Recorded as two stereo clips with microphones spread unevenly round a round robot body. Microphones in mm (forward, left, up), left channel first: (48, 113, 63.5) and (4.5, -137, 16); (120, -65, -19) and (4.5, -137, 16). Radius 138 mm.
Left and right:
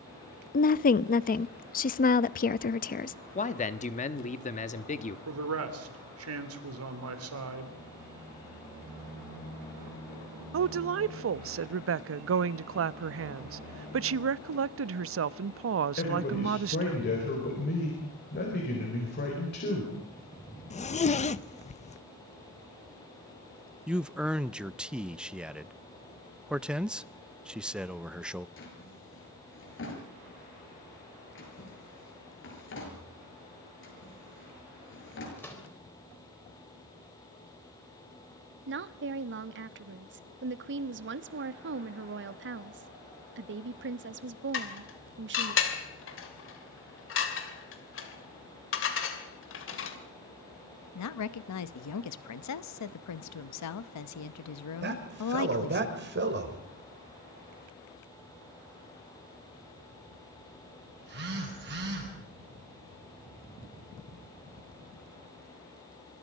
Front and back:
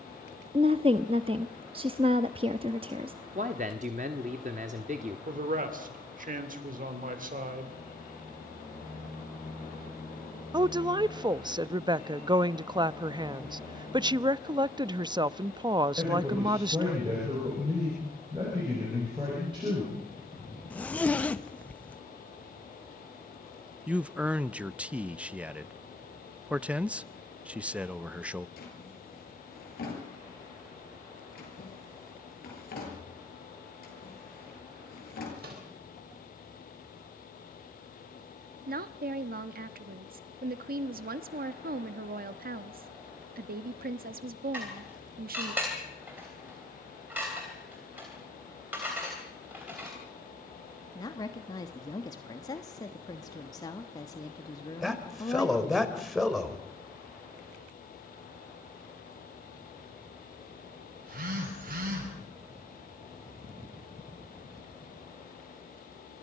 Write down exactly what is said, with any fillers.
Nothing, nothing. She smiled at Pierre through her tears. Why then do men leave them as ambiguous? For the rest, chance was on my side. Oh, delightful, said Rebecca, going to clap her hands. But she recollected herself and paused like a modest... frightened at her, but me, that began to be frightened too. You've earned your tea, she added. Hortense, she said over her shoulder. Not very long afterwards, when the queen was once more at home in her royal palace, a baby princess was born, whom she... Not recognize the youngest princess, said the prince to himself as he entered his room. That oh, fellow, that fellow.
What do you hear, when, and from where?
0.5 s a woman speaking: 140° left, 0.6 m
3.4 s a man speaking: 145° left, 1.2 m
5.3 s a man speaking: 125° right, 3 m
10.5 s a woman speaking: 80° right, 0.7 m
16.0 s a man speaking: 135° left, 5 m
20.7 s a zipper: 30° left, 0.8 m
23.9 s a man speaking: 45° right, 0.5 m
28.6 s a drawer: 40° left, 6.5 m
35.4 s a microwave: 165° left, 4 m
38.7 s a woman speaking: 135° right, 1.0 m
44.5 s dishes clattering: 125° left, 2.5 m
51.0 s a woman speaking: 85° left, 1.0 m
54.8 s a man speaking: 55° right, 4.5 m
61.0 s a phone buzzing: 150° right, 7 m